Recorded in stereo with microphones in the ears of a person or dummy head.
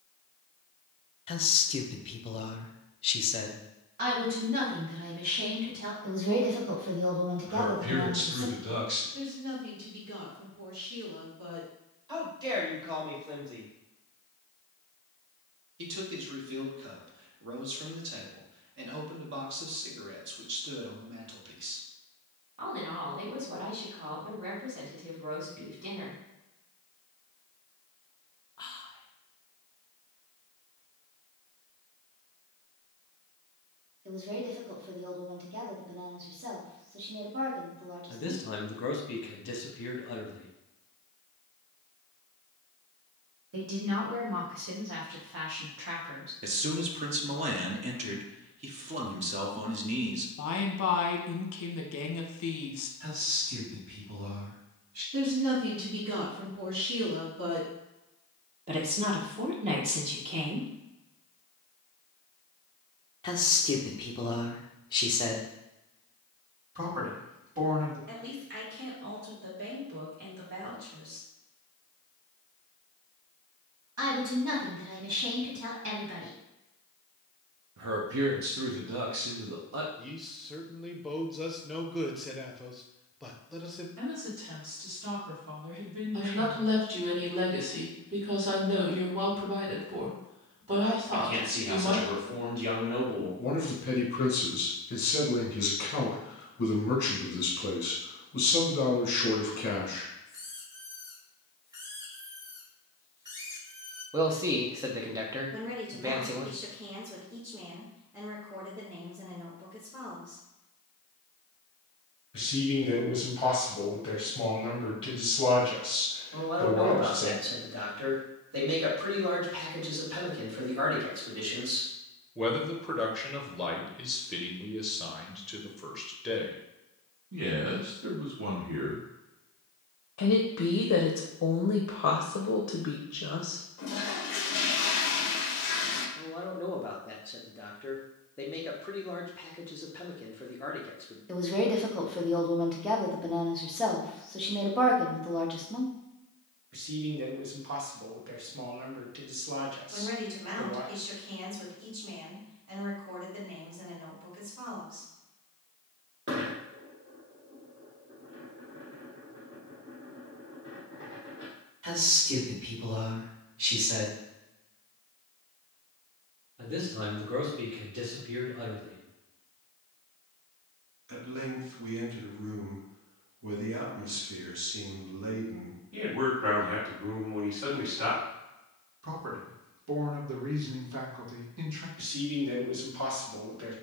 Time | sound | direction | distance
1.3 | a man speaking | 30° left (ahead or behind) | 0.6 m
4.0 | a woman speaking | 45° right (ahead or behind) | 1.7 m
6.0 | a woman speaking | 70° right (ahead or behind) | 1.5 m
7.5 | a man speaking | 75° right (ahead or behind) | 1.9 m
9.1 | a woman speaking | 85° right | 1.6 m
12.1 | a man speaking | 20° right (ahead or behind) | 1.3 m
15.8 | a man speaking | 60° right (ahead or behind) | 1.1 m
22.6 | a woman speaking | 35° right (ahead or behind) | 1.8 m
28.6 | whispering | 20° left (ahead or behind) | 0.5 m
34.0 | a woman speaking | 50° right (ahead or behind) | 1.2 m
38.1 | a man speaking | 55° left (ahead or behind) | 0.9 m
43.5 | a woman speaking | 70° right (ahead or behind) | 0.9 m
46.4 | a man speaking | 35° right (ahead or behind) | 0.7 m
50.4 | a woman speaking | 65° left (ahead or behind) | 0.8 m
53.0 | a man speaking | 75° right (ahead or behind) | 1.7 m
55.1 | a woman speaking | 70° right (ahead or behind) | 1.3 m
58.7 | a woman speaking | 30° right (ahead or behind) | 0.7 m
63.2 | a man speaking | 20° left (ahead or behind) | 0.6 m
66.8 | a man speaking | 35° right (ahead or behind) | 1.8 m
68.1 | a woman speaking | 50° right (ahead or behind) | 1.4 m
74.0 | a woman speaking | 75° right (ahead or behind) | 1.7 m
77.8 | a man speaking | 70° right (ahead or behind) | 0.6 m
80.0 | a man speaking | centre (ahead or behind) | 0.6 m
84.0 | a woman speaking | 65° right (ahead or behind) | 1.3 m
86.1 | a woman speaking | 35° right (ahead or behind) | 1.9 m
91.1 | a man speaking | 55° right (ahead or behind) | 1.2 m
93.4 | a man speaking | 45° left (ahead or behind) | 1.3 m
100.2 | a squeak | 20° right (ahead or behind) | 1.0 m
104.1 | a man speaking | 20° right (ahead or behind) | 0.6 m
105.5 | a woman speaking | 10° right (ahead or behind) | 0.8 m
112.3 | a man speaking | 25° left (ahead or behind) | 1.4 m
116.3 | a man speaking | 80° right | 1.8 m
122.3 | a man speaking | centre (ahead or behind) | 0.7 m
127.3 | a man speaking | 75° right (ahead or behind) | 0.9 m
130.2 | a woman speaking | 65° left (ahead or behind) | 0.6 m
133.8 | a toilet flushing | 55° left (ahead or behind) | 0.6 m
136.2 | a man speaking | 10° left (ahead or behind) | 0.6 m
141.3 | a woman speaking | 5° right (ahead or behind) | 0.8 m
146.7 | a man speaking | 60° right (ahead or behind) | 0.8 m
149.9 | a woman speaking | 75° right (ahead or behind) | 1.9 m
156.3 | a dropped coin | 25° right (ahead or behind) | 1.4 m
161.8 | a man speaking | 70° right (ahead or behind) | 1.7 m
166.6 | a man speaking | 35° right (ahead or behind) | 1.5 m
171.1 | a man speaking | 65° right (ahead or behind) | 1.2 m
175.9 | a man speaking | 35° right (ahead or behind) | 1.8 m
179.0 | a man speaking | 80° right | 1.2 m
182.0 | a man speaking | 75° right (ahead or behind) | 1.6 m